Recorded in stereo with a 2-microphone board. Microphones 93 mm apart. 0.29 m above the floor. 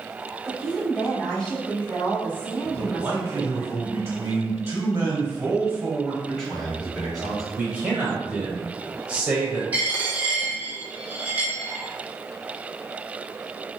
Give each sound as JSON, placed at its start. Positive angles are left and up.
{"t": 0.5, "sound": "a woman speaking", "side_deg": 0, "distance_m": 1.1}
{"t": 2.6, "sound": "a man speaking", "side_deg": -25, "distance_m": 1.2}
{"t": 6.2, "sound": "a man speaking", "side_deg": 5, "distance_m": 1.7}
{"t": 7.6, "sound": "a man speaking", "side_deg": -15, "distance_m": 1.2}
{"t": 9.7, "sound": "a dropped coin", "side_deg": -15, "distance_m": 1.3}